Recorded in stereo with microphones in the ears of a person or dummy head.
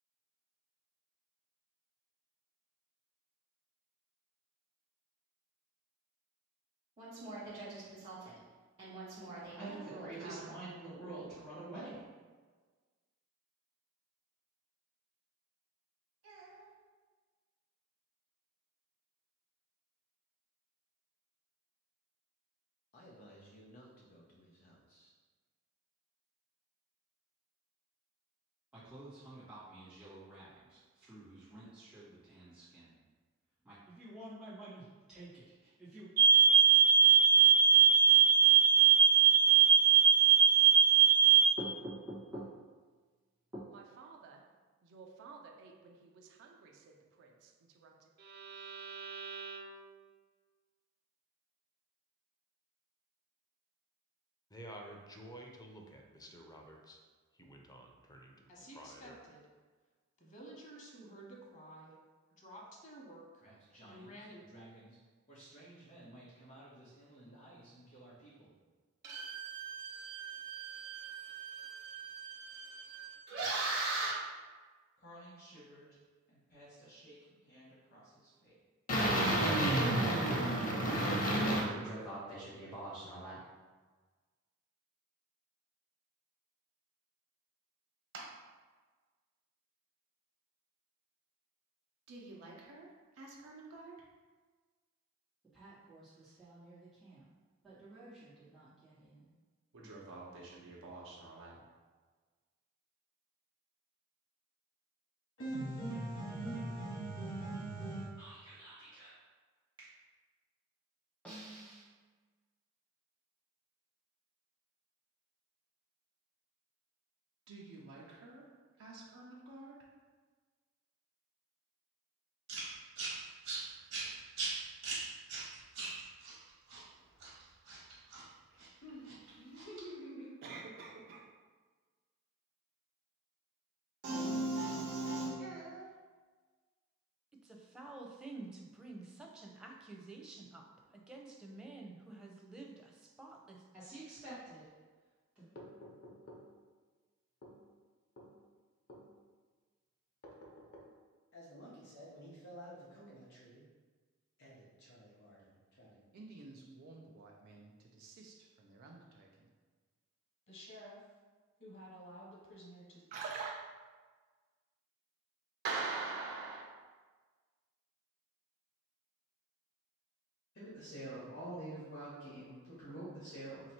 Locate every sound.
7.0 s a woman speaking: 30° right (ahead or behind), 1.3 m
9.6 s a woman speaking: 20° left (ahead or behind), 1.6 m
16.2 s a child speaking: 65° right (ahead or behind), 1.4 m
22.9 s a man speaking: 40° left (ahead or behind), 0.7 m
28.7 s a man speaking: 5° right (ahead or behind), 1.6 m
33.9 s a man speaking: centre (ahead or behind), 1.6 m
36.2 s a fire alarm: 40° right (ahead or behind), 1.2 m
41.6 s knocking: 10° right (ahead or behind), 1.3 m
43.7 s a man speaking: 70° right (ahead or behind), 0.6 m
48.2 s a violin: 55° right (ahead or behind), 0.7 m
54.5 s a man speaking: 20° left (ahead or behind), 0.5 m
58.5 s a woman speaking: 45° left (ahead or behind), 1.0 m
63.4 s a man speaking: 35° left (ahead or behind), 1.0 m
69.0 s a violin: 65° right (ahead or behind), 1.1 m
73.3 s a scream: 60° right (ahead or behind), 1.2 m
75.0 s a woman speaking: 50° left (ahead or behind), 1.4 m
78.9 s a drill: 45° left (ahead or behind), 0.8 m
81.7 s a man speaking: 20° left (ahead or behind), 0.7 m
88.1 s crushing: 70° right (ahead or behind), 1.4 m
92.1 s a woman speaking: 85° right, 1.0 m
95.4 s a woman speaking: centre (ahead or behind), 1.6 m
99.7 s a man speaking: 75° right (ahead or behind), 1.1 m
105.4 s a piano: 65° left (ahead or behind), 1.3 m
108.2 s whispering: 30° right (ahead or behind), 1.4 m
109.8 s a finger snap: 25° right (ahead or behind), 0.8 m
111.2 s a snare drum: 5° left (ahead or behind), 0.6 m
117.5 s a woman speaking: 75° right (ahead or behind), 0.7 m
122.5 s chewing: 65° right (ahead or behind), 1.4 m
128.8 s laughter: 65° left (ahead or behind), 1.0 m
130.4 s a cough: 60° right (ahead or behind), 0.7 m
134.0 s a piano: 60° right (ahead or behind), 1.2 m
135.4 s a child speaking: 5° right (ahead or behind), 1.1 m
137.3 s a woman speaking: 5° right (ahead or behind), 0.6 m
143.7 s a woman speaking: 5° right (ahead or behind), 1.9 m
145.6 s knocking: 60° left (ahead or behind), 0.8 m
151.3 s a man speaking: 55° left (ahead or behind), 0.9 m
156.1 s a man speaking: 50° right (ahead or behind), 0.6 m
160.5 s a woman speaking: 65° left (ahead or behind), 1.2 m
163.1 s a splash: 45° right (ahead or behind), 0.5 m
165.7 s a clap: 55° right (ahead or behind), 0.7 m
170.6 s a man speaking: 55° left (ahead or behind), 1.2 m